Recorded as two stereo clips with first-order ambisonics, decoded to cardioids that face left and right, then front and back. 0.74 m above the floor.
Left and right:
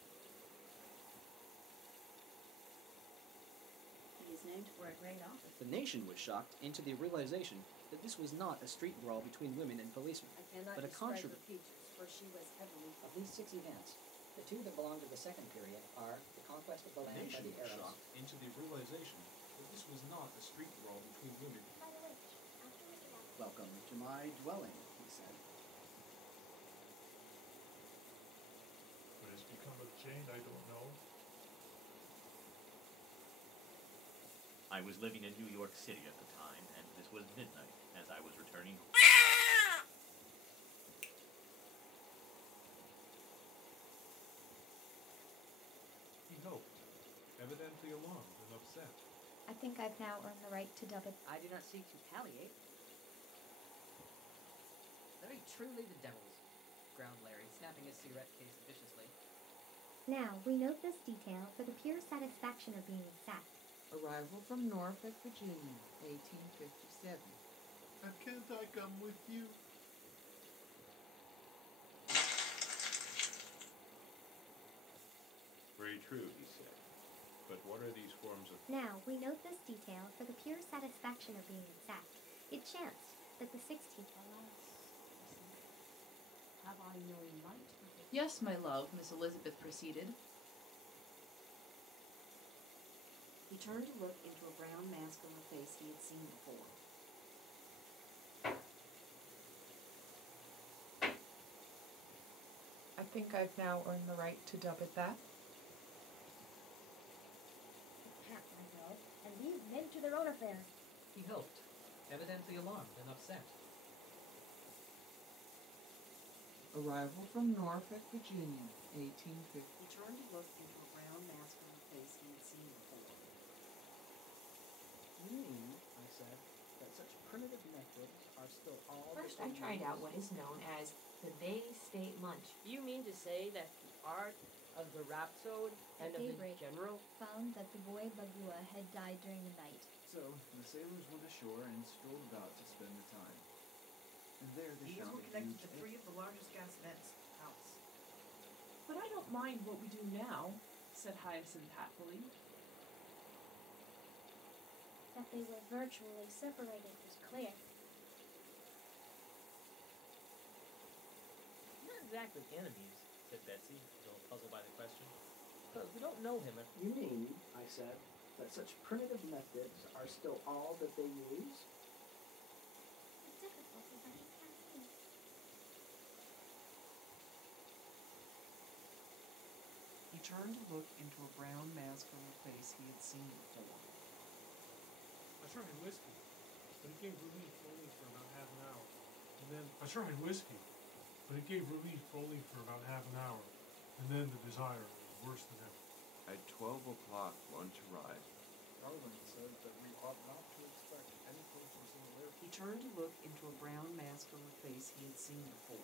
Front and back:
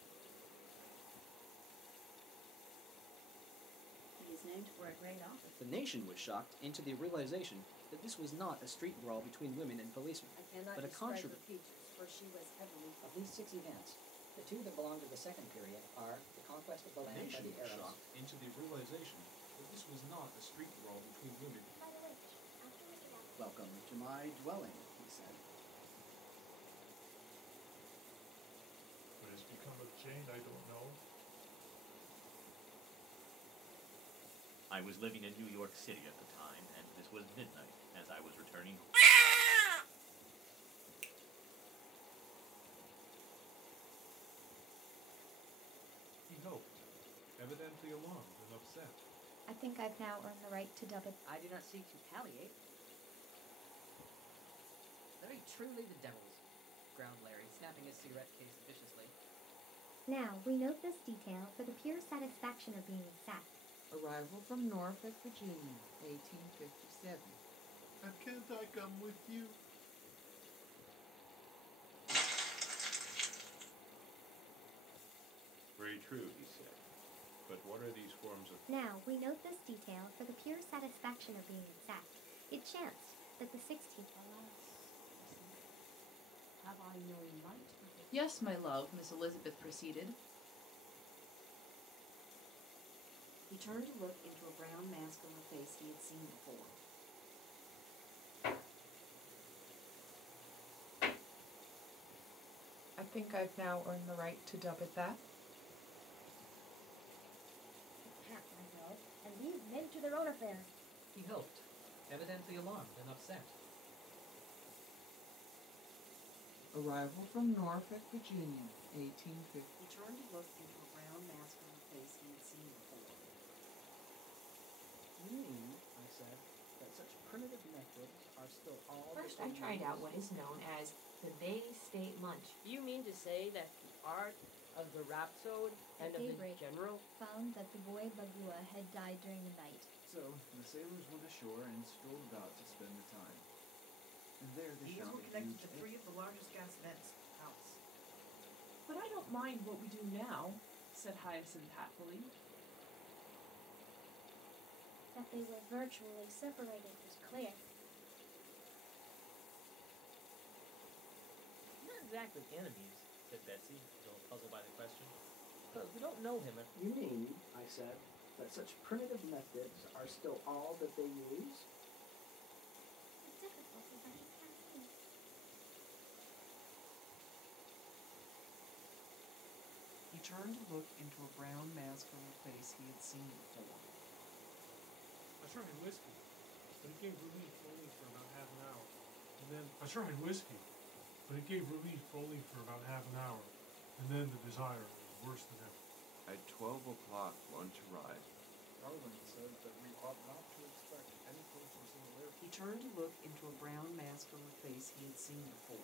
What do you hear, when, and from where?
4.2 s a woman speaking: 115° right, 1.0 m; by 5.5 s 175° left, 1.9 m
5.6 s a man speaking: 90° right, 0.6 m
10.3 s a woman speaking: 45° left, 0.9 m
13.0 s a man speaking: 130° right, 1.0 m
17.0 s a man speaking: 105° left, 2 m
21.7 s a woman speaking: 165° left, 1.9 m
23.4 s a man speaking: 135° right, 0.9 m
29.2 s a man speaking: 145° left, 1.7 m
34.7 s a man speaking: 160° right, 0.6 m
38.9 s a baby crying: 135° left, 0.5 m
41.0 s a finger snap: 140° left, 0.6 m
46.3 s a man speaking: 130° left, 0.6 m
49.5 s a woman speaking: 140° left, 0.6 m
51.2 s a man speaking: 115° right, 0.7 m
55.2 s a man speaking: 170° left, 0.7 m
60.1 s a woman speaking: 105° right, 0.5 m
63.9 s a woman speaking: 100° left, 0.6 m
68.0 s a man speaking: 75° left, 1.0 m
72.1 s crumpling: 100° left, 2.0 m
75.8 s a man speaking: 120° left, 0.7 m
78.7 s a woman speaking: 170° right, 0.8 m
84.2 s a woman speaking: 150° left, 1.0 m
88.1 s a woman speaking: 50° left, 0.8 m
93.5 s a woman speaking: 115° right, 0.8 m
98.4 s hammering: 20° left, 1.2 m
103.0 s a woman speaking: 85° right, 0.9 m
108.0 s a woman speaking: 110° left, 0.9 m
111.2 s a man speaking: 110° left, 1.0 m
116.7 s a woman speaking: 25° right, 1.1 m
119.8 s a woman speaking: 85° left, 1.2 m
125.2 s a man speaking: 115° left, 0.6 m
129.2 s a woman speaking: 175° right, 1.6 m
132.6 s a man speaking: 15° right, 0.7 m
136.0 s a woman speaking: 145° right, 0.6 m
140.1 s a man speaking: 80° left, 0.8 m
144.8 s a man speaking: 160° right, 1.3 m
148.9 s a woman speaking: 125° right, 0.8 m
155.1 s a woman speaking: 140° left, 1.5 m
161.8 s a man speaking: 125° left, 0.6 m
166.8 s a man speaking: 45° left, 1.1 m
173.2 s a woman speaking: straight behind, 1.7 m
180.1 s a woman speaking: 70° right, 0.9 m
185.4 s a man speaking: 175° left, 0.8 m
189.8 s a man speaking: 105° left, 2.0 m
196.3 s a man speaking: 130° left, 0.6 m
198.8 s a man speaking: 115° left, 1.3 m
202.4 s a woman speaking: 20° right, 0.8 m